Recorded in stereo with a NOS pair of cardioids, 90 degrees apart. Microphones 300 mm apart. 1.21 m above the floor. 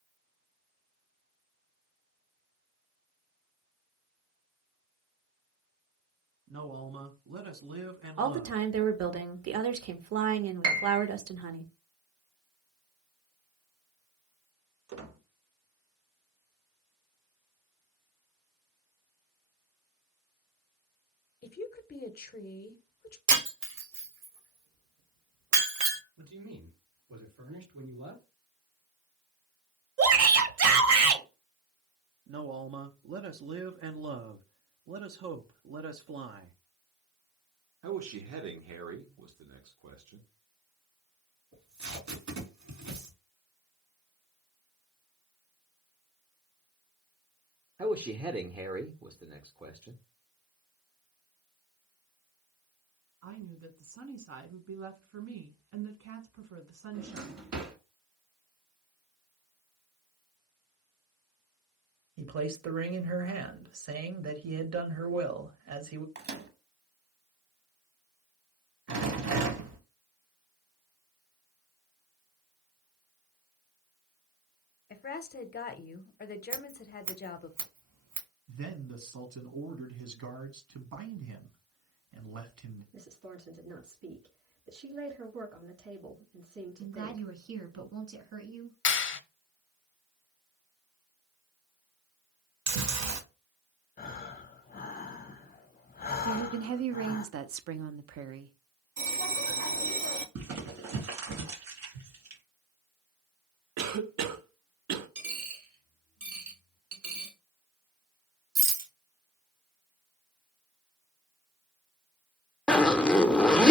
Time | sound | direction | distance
6.5 | a man speaking | 50° right | 1.2 m
8.2 | a woman speaking | 55° right | 0.9 m
10.6 | a piano | 50° right | 1.0 m
14.9 | a squeak | 70° right | 1.2 m
21.4 | a woman speaking | 35° left | 0.7 m
23.3 | breaking glass | 70° right | 1.5 m
26.2 | a man speaking | 70° right | 2 m
30.0 | a shout | 55° right | 1.1 m
32.3 | a man speaking | 45° right | 0.5 m
37.8 | a man speaking | 60° right | 0.9 m
41.5 | tape being pulled | 70° right | 2 m
47.8 | a man speaking | 15° right | 0.6 m
53.2 | a woman speaking | 55° right | 1.4 m
56.9 | a drawer | 65° right | 2.0 m
62.2 | a man speaking | 55° right | 1.1 m
66.2 | a microwave | 35° right | 1.0 m
68.9 | a rattle | 60° right | 1.4 m
74.9 | a woman speaking | 30° left | 0.7 m
76.5 | scissors | 65° right | 1.7 m
78.5 | a man speaking | 55° right | 1.4 m
82.9 | a woman speaking | 70° right | 1.9 m
86.8 | a woman speaking | 60° right | 1.7 m
88.8 | a clap | 45° left | 0.6 m
92.7 | chewing | 65° right | 1.3 m
94.0 | breathing | 30° left | 0.8 m
96.2 | a woman speaking | 50° right | 0.6 m
99.0 | a bell | 70° right | 2 m
100.3 | crumpling | 60° right | 1.7 m
103.8 | a cough | 65° right | 0.8 m
105.2 | a dropped coin | 65° right | 1.9 m
108.5 | a rattle | 60° right | 1.0 m
112.7 | a zipper | 5° left | 0.5 m